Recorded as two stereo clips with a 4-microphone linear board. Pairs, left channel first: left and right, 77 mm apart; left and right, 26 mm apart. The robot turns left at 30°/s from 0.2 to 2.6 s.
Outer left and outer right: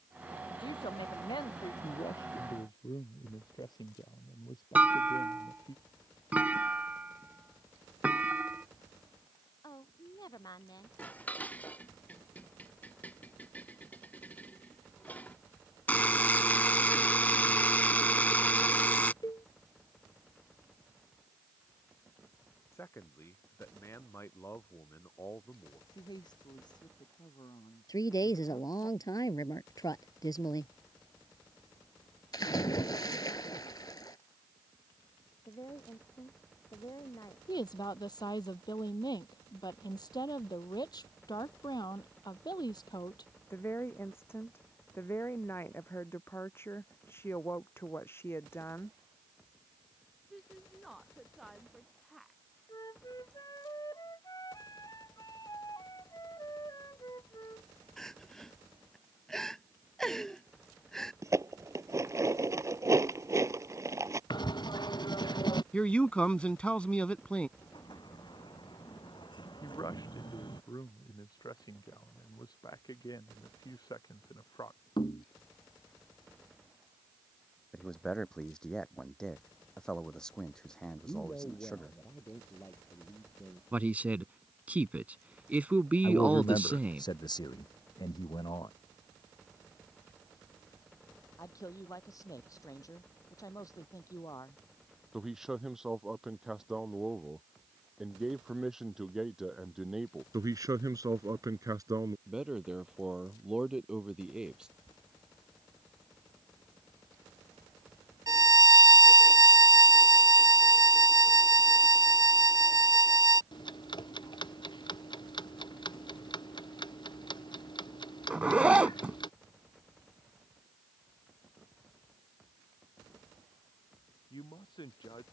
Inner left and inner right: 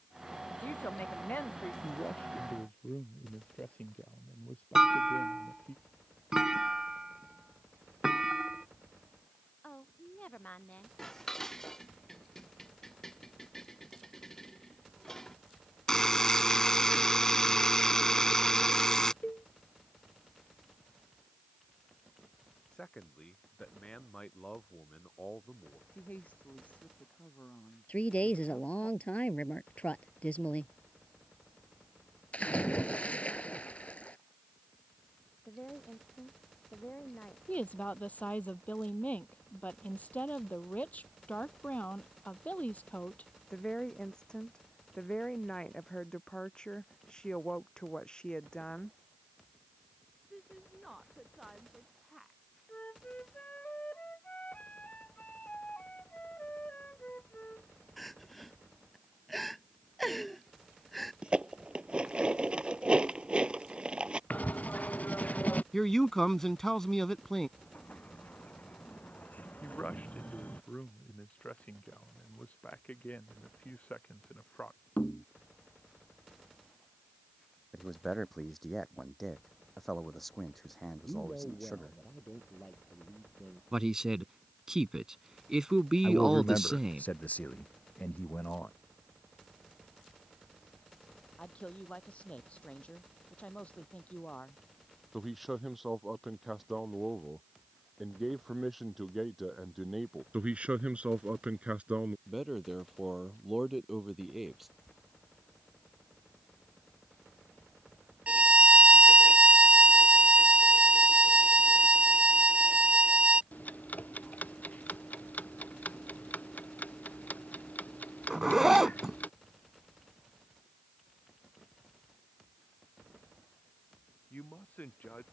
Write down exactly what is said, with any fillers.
Rita make amends. She walked into his room in his dressing gown and was back again in a few... Oh, never mind then. Secondly, that man might love woman all the more. He hastily slipped the cover on. Three days is a long time, remarked Trot dismally. The very instant, the very night. He is about the size of Billy Mink, but instead of the rich, dark brown of Billy's coat, the very instant, the very night of her departure, she awoke to what she had done. This is not a time for tact. Here you comes and tells me of it plain. He rushed into his room in his dressing gown and was back again in a few seconds in a frock. But he was better pleased yet when Dick, a fellow with a squint whose hand was you always in the well sugar. I don't like to leave things. But he said, keep it. It will be will all remember, the same, said the Siri, and he went on. I'd kill you like a snake, stranger, which I mostly think you are. So he shut himself up in Castel Nuovo, and gave permission to Gaeta and to Naples. So he shut himself up in Castel. Better, therefore, lord it over the apes. You mustn't judge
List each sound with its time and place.
0.5 s a woman speaking: 105° left; by 1.7 s 65° left
1.8 s a man speaking: 65° left (ahead or behind)
4.8 s a clunk: 20° right (ahead or behind)
9.6 s a woman speaking: 60° left (ahead or behind)
11.0 s dishes clattering: 20° left (ahead or behind)
15.9 s a buzzer: 25° left (ahead or behind)
19.2 s a cowbell: 55° left (ahead or behind)
22.7 s a man speaking: 35° left (ahead or behind)
25.9 s a woman speaking: 65° left (ahead or behind)
27.9 s a woman speaking: 55° left (ahead or behind)
32.3 s a splash: 60° left (ahead or behind)
35.5 s a woman speaking: 55° left (ahead or behind)
37.5 s a woman speaking: 60° left (ahead or behind)
43.5 s a woman speaking: 30° left (ahead or behind)
50.3 s a woman speaking: centre (ahead or behind)
52.7 s a flute: 55° left (ahead or behind)
58.0 s crying: 5° left (ahead or behind)
61.2 s dishes clattering: 40° right (ahead or behind)
64.3 s writing: 70° left (ahead or behind)
65.7 s a man speaking: 15° left (ahead or behind)
67.6 s an explosion: 80° left
69.6 s a man speaking: 60° left (ahead or behind)
75.0 s knocking: 70° left (ahead or behind)
77.7 s a man speaking: 10° left (ahead or behind)
81.0 s a man speaking: 25° left (ahead or behind)
83.7 s a man speaking: 20° right (ahead or behind)
86.0 s a man speaking: 65° left (ahead or behind)
91.4 s a man speaking: 50° left (ahead or behind)
95.1 s a man speaking: 5° right (ahead or behind)
100.3 s a man speaking: 50° right (ahead or behind)
102.3 s a man speaking: 10° right (ahead or behind)
104.8 s tearing paper: 80° left
108.3 s a violin: 55° right (ahead or behind)
113.5 s ticking: 85° left
118.3 s a zipper: 20° right (ahead or behind)
124.3 s a man speaking: 85° left